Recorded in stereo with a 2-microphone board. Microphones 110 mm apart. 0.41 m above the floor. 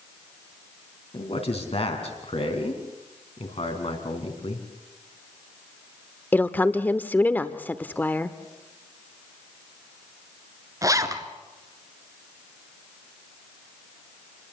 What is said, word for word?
"What is that, pray?" inquired Michael meekly. "It'll come to him soon enough," said the squire.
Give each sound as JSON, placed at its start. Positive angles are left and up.
{"t": 1.1, "sound": "a man speaking", "side_deg": 60, "distance_m": 4.0}
{"t": 6.3, "sound": "a woman speaking", "side_deg": 15, "distance_m": 0.8}
{"t": 10.8, "sound": "a zipper", "side_deg": -30, "distance_m": 1.3}